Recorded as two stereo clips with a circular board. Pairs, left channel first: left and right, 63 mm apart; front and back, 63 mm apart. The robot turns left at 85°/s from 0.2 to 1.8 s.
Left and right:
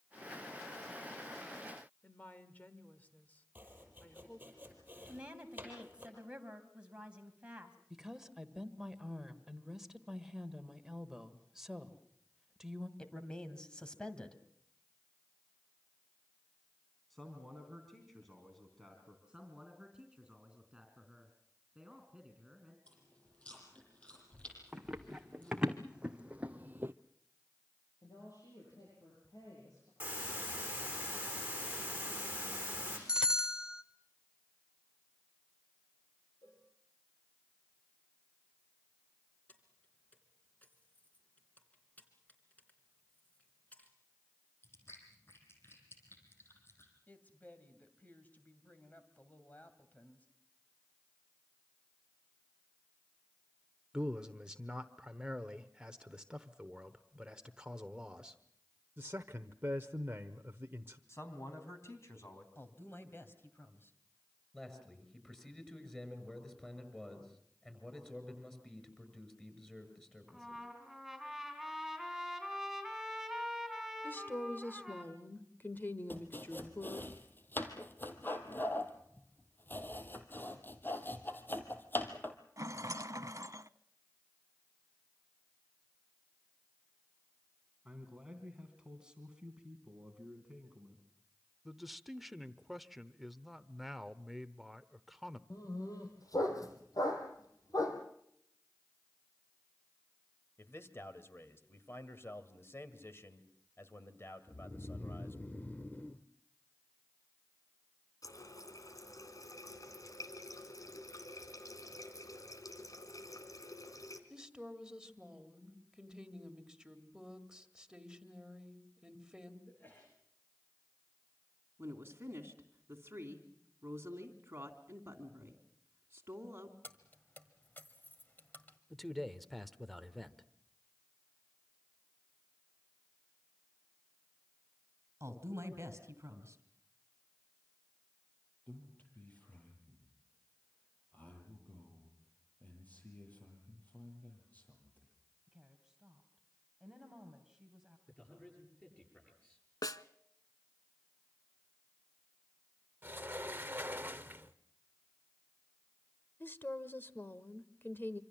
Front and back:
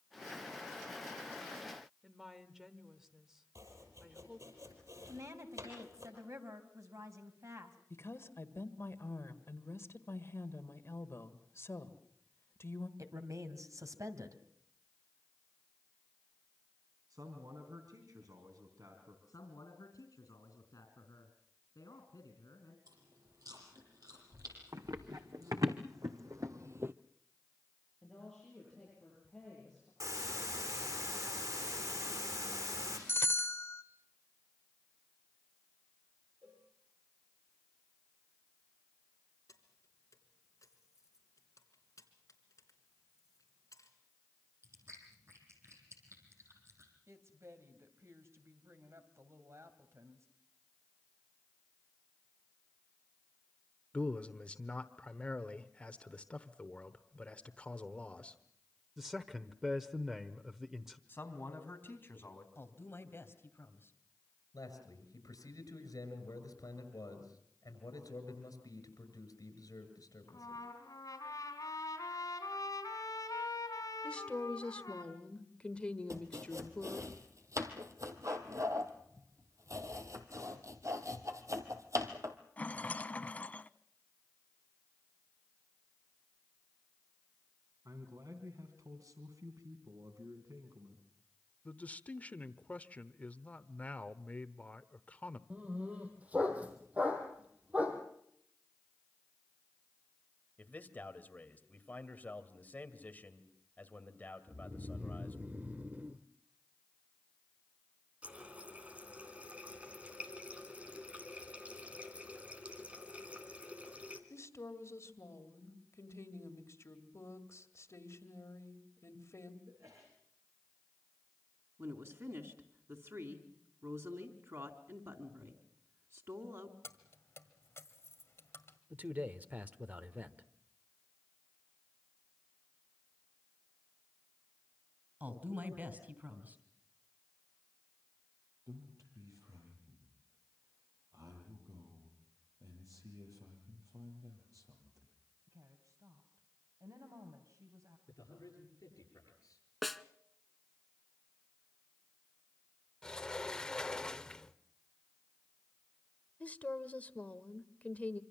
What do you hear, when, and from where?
2.0 s a woman speaking: 105° left, 1.5 m
3.5 s chopping: 155° right, 6 m
5.1 s a woman speaking: 160° right, 3 m
7.9 s a woman speaking: 10° right, 1.7 m
13.0 s a man speaking: 165° left, 2 m
17.1 s a man speaking: 175° left, 4 m
19.3 s a man speaking: 10° right, 3 m
22.9 s chewing: 160° left, 9 m
24.7 s running footsteps: 170° right, 3 m; by 26.9 s 135° right, 0.7 m
28.0 s a woman speaking: 80° left, 9 m
30.0 s a hiss: 160° right, 7 m
33.1 s a bell: 20° right, 1.1 m
36.4 s a cowbell: 135° left, 8 m
39.5 s keys jangling: 25° left, 3 m
44.6 s chewing: 140° left, 4.5 m
47.1 s a woman speaking: 150° left, 2.5 m
53.9 s a man speaking: 35° right, 1.0 m
59.0 s a man speaking: 105° right, 1.0 m
61.1 s a man speaking: 55° left, 3.5 m
62.5 s a woman speaking: 45° left, 3 m
64.5 s a man speaking: 15° left, 6.5 m
70.3 s a trumpet: straight ahead, 4 m
74.0 s a woman speaking: 60° left, 1.4 m
76.1 s chopping: 150° left, 2 m
82.6 s a rattle: 65° right, 0.5 m
87.8 s a man speaking: 165° right, 3 m
91.7 s a man speaking: 5° right, 0.8 m
95.5 s a dog barking: 115° left, 3.5 m
100.6 s a man speaking: 55° left, 2.0 m
104.5 s snoring: 135° left, 0.7 m
108.2 s a running tap: 110° left, 2.5 m
114.3 s a woman speaking: 10° right, 2 m
119.7 s a sneeze: 150° left, 5.5 m
121.8 s a woman speaking: 140° right, 3 m
126.8 s keys jangling: 35° left, 1.6 m
128.9 s a man speaking: 175° left, 0.9 m
135.2 s a woman speaking: 125° right, 3 m
138.7 s a man speaking: 155° left, 8.5 m
145.5 s a woman speaking: 170° right, 2.5 m
148.1 s a man speaking: 25° left, 8 m
149.8 s a snare drum: 90° left, 0.7 m
153.0 s a sliding door: 70° right, 0.7 m
156.4 s a woman speaking: 55° left, 1.1 m